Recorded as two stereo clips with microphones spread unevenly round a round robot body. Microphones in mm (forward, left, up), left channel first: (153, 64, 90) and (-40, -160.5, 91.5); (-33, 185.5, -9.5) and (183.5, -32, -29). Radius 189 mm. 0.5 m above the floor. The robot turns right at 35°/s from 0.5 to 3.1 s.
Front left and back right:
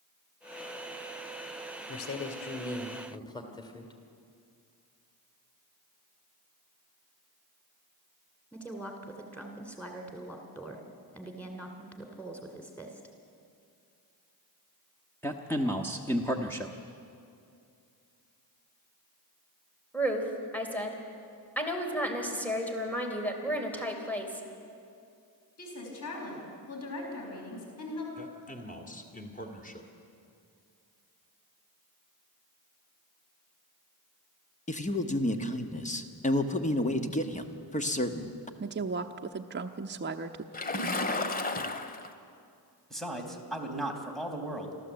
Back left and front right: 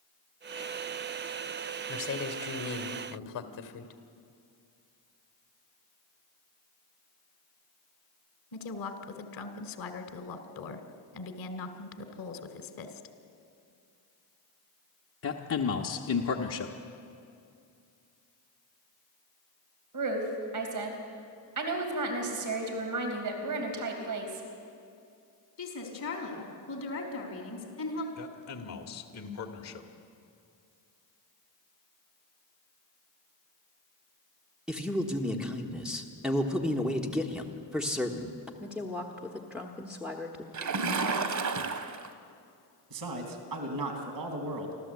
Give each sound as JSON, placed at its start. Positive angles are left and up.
{"t": 1.9, "sound": "a man speaking", "azimuth_deg": 85, "distance_m": 1.8}
{"t": 8.5, "sound": "a woman speaking", "azimuth_deg": 135, "distance_m": 2.0}
{"t": 15.2, "sound": "a man speaking", "azimuth_deg": 125, "distance_m": 0.9}
{"t": 19.9, "sound": "a woman speaking", "azimuth_deg": -35, "distance_m": 3.5}
{"t": 25.6, "sound": "a woman speaking", "azimuth_deg": 90, "distance_m": 4.5}
{"t": 28.2, "sound": "a man speaking", "azimuth_deg": 110, "distance_m": 2.0}
{"t": 34.7, "sound": "a man speaking", "azimuth_deg": 30, "distance_m": 1.3}
{"t": 38.6, "sound": "a woman speaking", "azimuth_deg": -125, "distance_m": 0.8}
{"t": 40.5, "sound": "a splash", "azimuth_deg": -15, "distance_m": 1.2}
{"t": 42.9, "sound": "a man speaking", "azimuth_deg": -40, "distance_m": 3.0}